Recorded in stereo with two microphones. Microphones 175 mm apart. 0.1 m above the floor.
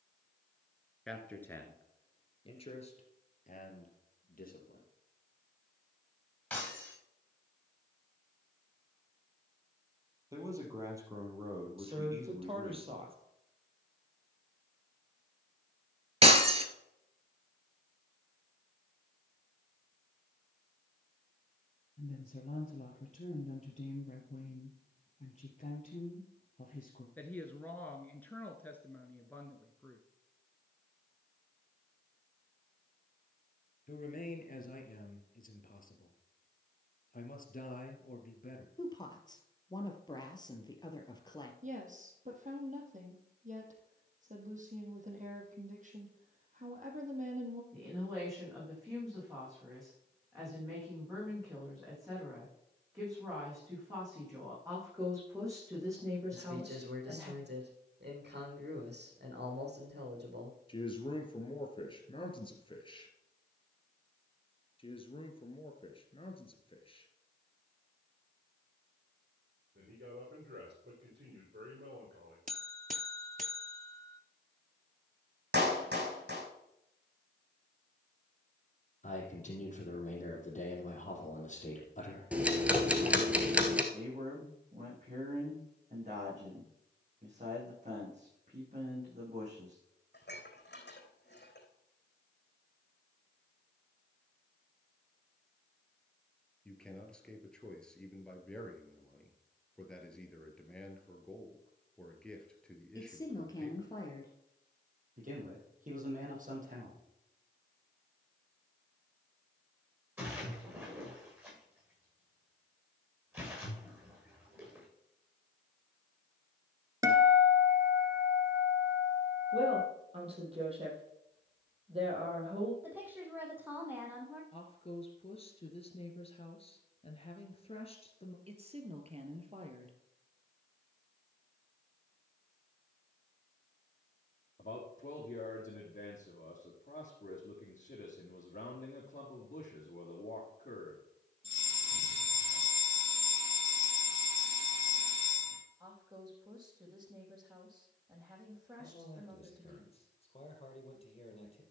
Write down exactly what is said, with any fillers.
Chapter ten. Interest and Discipline. There was a grass-grown road which we Serve the easily tartar reached. sauce. And then Sir Launcelot returned unto Dame Bragwaine, and she thanked him of his good. That he is wrong, internal testimony abundantly proved. To remain as I am is impossible. I must die or be better. Two pots, one of brass and the other of clay. Yes, but found nothing. Yet, said Lucian with an air of conviction, however the man and woman... The inhalation of the fumes of phosphorus, as in making vermin killers, et cetera, gives rise to phosyjoa. Off goes puss to this neighbor's house. Speeches were disjointed, incongruous, and almost intelligible. She has room for more fish, mountains of fish. She has room for more fish, mountains of fish. Then he got up and dressed, but continued very melancholy. I continued for the remainder of the day in my hovel in a state of utter... Hayward went peering and dodging beside the fence, peeping into the bushes. You cannot escape a choice even by varying the money, for that is either a demand for gold or a gift to the issue. A signal cannon fired. To begin with, he was a man of some talent. Well, answered Joseph, there are whole... The pictures were of a tall man on horse... Off goes puss to this neighbor's house, and having thrashed the... Its signal cannon fired. About twelve yards in advance of us, a prosperous-looking citizen was rounding a clump of bushes where the walk curved. Off goes puss to this neighbor's house, and having thrashed the mother to be... Squire Hardy went to hear an itinerary.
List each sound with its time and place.
1.1 s a man speaking: centre (ahead or behind), 1.6 m; by 4.9 s 55° left (ahead or behind), 3 m
6.5 s breaking glass: 5° left (ahead or behind), 4.5 m
10.3 s a man speaking: 20° right (ahead or behind), 3 m
11.8 s a woman speaking: 30° right (ahead or behind), 2.5 m
16.2 s breaking glass: 35° right (ahead or behind), 1.0 m
22.0 s a woman speaking: 40° left (ahead or behind), 2 m
27.2 s a woman speaking: 10° left (ahead or behind), 1.1 m
33.9 s a man speaking: 50° left (ahead or behind), 2 m
38.8 s a woman speaking: 25° left (ahead or behind), 1.8 m
41.6 s a woman speaking: 45° right (ahead or behind), 3 m
47.7 s a woman speaking: 20° right (ahead or behind), 7 m
54.6 s a woman speaking: 20° right (ahead or behind), 6 m
56.3 s a man speaking: 70° right (ahead or behind), 4.5 m
60.7 s a man speaking: 30° left (ahead or behind), 2 m
64.8 s a man speaking: 30° left (ahead or behind), 1.5 m
69.8 s a man speaking: 65° right (ahead or behind), 5 m
72.5 s a buzzer: 50° right (ahead or behind), 0.6 m
75.5 s a clap: 75° right (ahead or behind), 4.5 m
79.0 s a man speaking: 45° left (ahead or behind), 3 m
82.3 s ticking: 5° right (ahead or behind), 1.5 m
83.9 s a man speaking: 40° right (ahead or behind), 7.5 m
90.1 s dishes clattering: 75° left (ahead or behind), 4 m
96.7 s a man speaking: 5° left (ahead or behind), 2 m
103.0 s a woman speaking: 20° left (ahead or behind), 2 m
105.2 s a man speaking: 50° right (ahead or behind), 4.5 m
110.2 s a splash: 10° right (ahead or behind), 7 m
117.0 s a guitar: 20° right (ahead or behind), 1.3 m
119.5 s a woman speaking: 35° right (ahead or behind), 4.5 m
122.8 s a woman speaking: 10° right (ahead or behind), 3.5 m
124.5 s a woman speaking: 35° left (ahead or behind), 1.7 m
128.5 s a woman speaking: 35° right (ahead or behind), 2.0 m
134.6 s a man speaking: 45° left (ahead or behind), 3 m
141.4 s a fire alarm: 35° right (ahead or behind), 6 m
145.8 s a woman speaking: 20° right (ahead or behind), 4 m
148.8 s a man speaking: 35° left (ahead or behind), 3.5 m